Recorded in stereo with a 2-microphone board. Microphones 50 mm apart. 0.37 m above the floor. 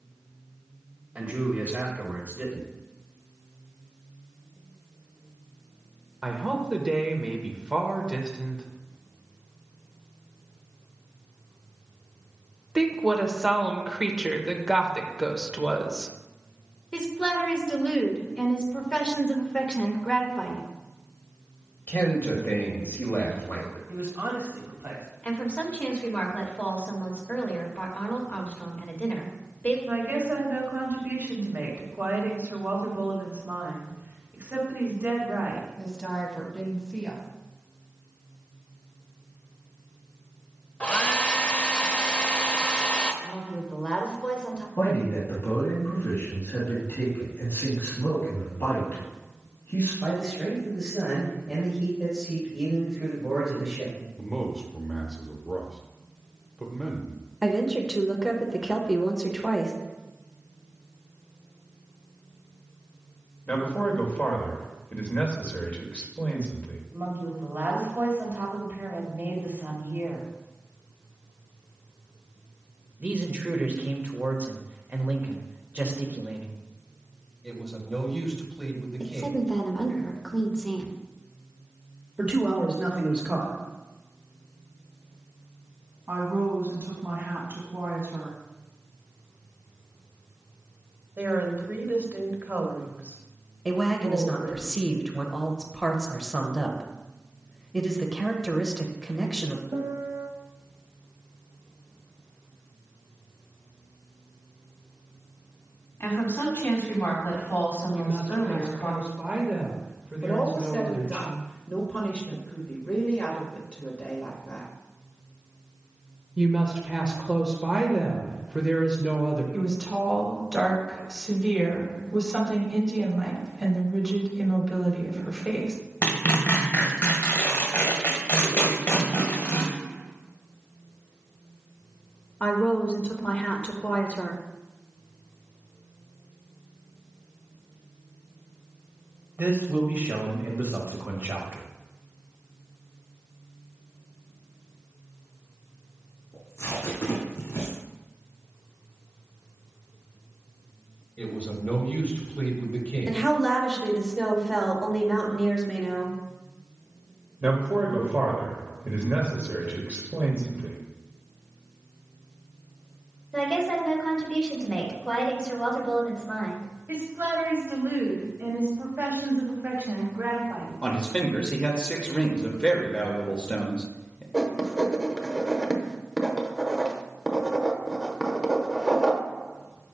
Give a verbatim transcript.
And Julius afterwards didn't. I hope the day may be far distant. Think what a solemn creature the Gothic ghost was. His flatteries delude, and his professions of affection gratify you. Ken to things, he laughed lightly. He was honestly perplexed. And from some chance remark let fall some months earlier by Arnold Armstrong at a dinner, they... I guess I have no contribution to make to quieting Sir Walter Bullivant's mind, except that he's dead right. Miss Darford didn't see him. With the loudest voice on top. Finding that the voting provisions had been taken and seeing smoke in the fight, by the strength of the sun and the heat that seeped even through the boards of the ship. The most were masses of rust, but many. I ventured to look up at the Kelpie once or twice. Now, before I go farther, it is necessary to explain something. The monkey with the loudest voice on top of the pyramid made the sun hear. These intruders came towards him, and Lincoln, gesticulating. It was of no use to plead with the king. It's seven fathom under her, clean sand. For two hours, nothing was caught. I rose and took my hat to quiet her. They are in three distinct colorings. A wagon is not perceived when all its parts are summed up. It is the characteristic connection of... And from some chance remark let fall some months earlier caused by them. For but all was said and done, no punishment could be really adequate to a day like that. You must pass close by them, for there is no other. He was tall, dark, severe, with something Indian-like in the rigid immobility of her face. I rose and took my hat to quiet her. This will be shown in the subsequent chapter. It was of no use to plead with the king. And how lavishly the snow fell, only mountaineers may know. Now, before I go farther, it is necessary to explain something. So I guess I have no contribution to make to quieting Sir Walter Bullivant's mind. His flatteries delude, and his professions of affection gratify you. On his fingers he had six rings of very valuable stones.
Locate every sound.
1.1 s a man speaking: 35° right (ahead or behind), 2.0 m
6.2 s a man speaking: 20° right (ahead or behind), 0.9 m
12.8 s a woman speaking: 15° right (ahead or behind), 0.8 m
16.9 s a woman speaking: 20° left (ahead or behind), 1.1 m
21.9 s a man speaking: 45° left (ahead or behind), 1.7 m
23.9 s a man speaking: 50° right (ahead or behind), 1.9 m
25.2 s a woman speaking: 35° left (ahead or behind), 1.4 m
29.9 s a woman speaking: 50° right (ahead or behind), 2 m
35.8 s a woman speaking: 15° left (ahead or behind), 2 m
40.8 s a hair dryer: 25° left (ahead or behind), 0.5 m
43.2 s a woman speaking: 20° left (ahead or behind), 1.1 m
44.8 s a man speaking: 60° left (ahead or behind), 2.5 m
50.0 s a man speaking: 10° right (ahead or behind), 3 m
54.2 s a man speaking: 5° right (ahead or behind), 0.9 m
57.4 s a woman speaking: 5° right (ahead or behind), 0.9 m
63.5 s a man speaking: 35° left (ahead or behind), 1.5 m
66.9 s a woman speaking: 50° right (ahead or behind), 2.0 m
73.0 s a man speaking: 35° right (ahead or behind), 1.1 m
77.4 s a man speaking: 15° left (ahead or behind), 1.8 m
79.0 s a woman speaking: 20° left (ahead or behind), 1.0 m
82.2 s a man speaking: 25° right (ahead or behind), 1.2 m
86.1 s a woman speaking: 55° right (ahead or behind), 2 m
91.2 s a woman speaking: 45° right (ahead or behind), 1.6 m
93.7 s a man speaking: 5° left (ahead or behind), 1.1 m
99.7 s a piano: 70° right (ahead or behind), 0.9 m
106.0 s a woman speaking: 60° left (ahead or behind), 2.5 m
107.9 s a woman speaking: 30° right (ahead or behind), 1.2 m
110.2 s a woman speaking: 40° left (ahead or behind), 1.1 m
116.4 s a woman speaking: 20° right (ahead or behind), 1.0 m
119.5 s a woman speaking: 10° right (ahead or behind), 2.5 m
126.0 s tearing paper: 45° left (ahead or behind), 1.5 m
132.4 s a woman speaking: 30° left (ahead or behind), 0.8 m
139.4 s a man speaking: 45° right (ahead or behind), 1.4 m
146.3 s tape being pulled: 75° left (ahead or behind), 3 m
151.2 s a man speaking: 35° left (ahead or behind), 2.5 m
153.1 s a woman speaking: centre (ahead or behind), 1.4 m
157.4 s a man speaking: 40° right (ahead or behind), 1.2 m
163.3 s a woman speaking: 20° left (ahead or behind), 1.9 m
166.9 s a woman speaking: 50° right (ahead or behind), 2.5 m
170.8 s a man speaking: 25° left (ahead or behind), 0.9 m
174.3 s writing: centre (ahead or behind), 0.9 m